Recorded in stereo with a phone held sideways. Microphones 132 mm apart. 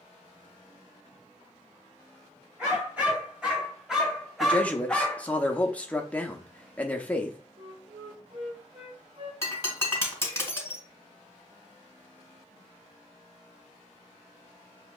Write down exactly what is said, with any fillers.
The Jesuits saw their hopes struck down and their faith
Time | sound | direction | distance
2.6 | a dog barking | 10° right (ahead or behind) | 3 m
4.4 | a man speaking | 10° left (ahead or behind) | 0.9 m
7.6 | a flute | 45° right (ahead or behind) | 1.2 m
9.4 | breaking glass | 20° left (ahead or behind) | 2 m